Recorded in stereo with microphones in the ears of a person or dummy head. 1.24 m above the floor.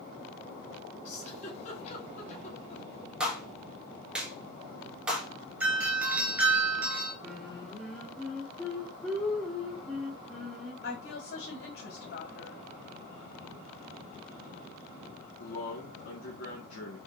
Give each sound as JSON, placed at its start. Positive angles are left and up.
{"t": 1.1, "sound": "a giggle", "side_deg": 45, "distance_m": 0.9}
{"t": 3.2, "sound": "a clap", "side_deg": 5, "distance_m": 1.0}
{"t": 5.6, "sound": "a doorbell", "side_deg": -15, "distance_m": 0.7}
{"t": 7.2, "sound": "singing", "side_deg": 10, "distance_m": 1.2}
{"t": 10.8, "sound": "a woman speaking", "side_deg": 75, "distance_m": 1.8}
{"t": 15.4, "sound": "a man speaking", "side_deg": 55, "distance_m": 1.1}